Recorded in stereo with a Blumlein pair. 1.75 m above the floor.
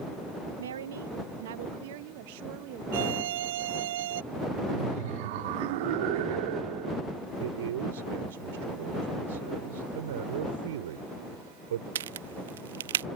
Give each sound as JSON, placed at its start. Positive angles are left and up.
{"t": 0.6, "sound": "a woman speaking", "azimuth_deg": -65}
{"t": 2.9, "sound": "a violin", "azimuth_deg": -55}
{"t": 4.7, "sound": "laughter", "azimuth_deg": -50}
{"t": 7.4, "sound": "a man speaking", "azimuth_deg": -60}
{"t": 11.9, "sound": "a crack", "azimuth_deg": -60}